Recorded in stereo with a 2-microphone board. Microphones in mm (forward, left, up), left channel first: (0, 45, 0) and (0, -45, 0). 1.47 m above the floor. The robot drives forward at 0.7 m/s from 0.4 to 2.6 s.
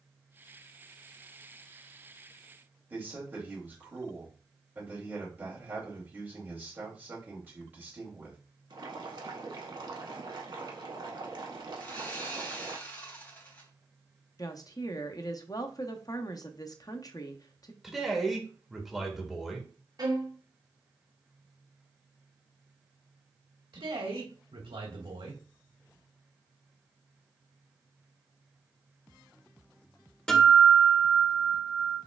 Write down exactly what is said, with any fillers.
They said that he was cruel, and that he had a bad habit of using his stout sucking tube to sting with. Just here, it is well for the farmers of this country to... Today, replied the boy. Today, replied the boy.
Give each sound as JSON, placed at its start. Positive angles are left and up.
{"t": 2.9, "sound": "a man speaking", "side_deg": -25, "distance_m": 2.0}
{"t": 8.7, "sound": "boiling", "side_deg": -55, "distance_m": 0.9}
{"t": 11.8, "sound": "sawing", "side_deg": 25, "distance_m": 2.5}
{"t": 14.4, "sound": "a woman speaking", "side_deg": 45, "distance_m": 0.6}
{"t": 17.8, "sound": "a man speaking", "side_deg": 0, "distance_m": 1.1}
{"t": 20.0, "sound": "a violin", "side_deg": -45, "distance_m": 0.8}
{"t": 23.7, "sound": "a man speaking", "side_deg": -80, "distance_m": 1.5}
{"t": 30.3, "sound": "a guitar", "side_deg": 10, "distance_m": 1.5}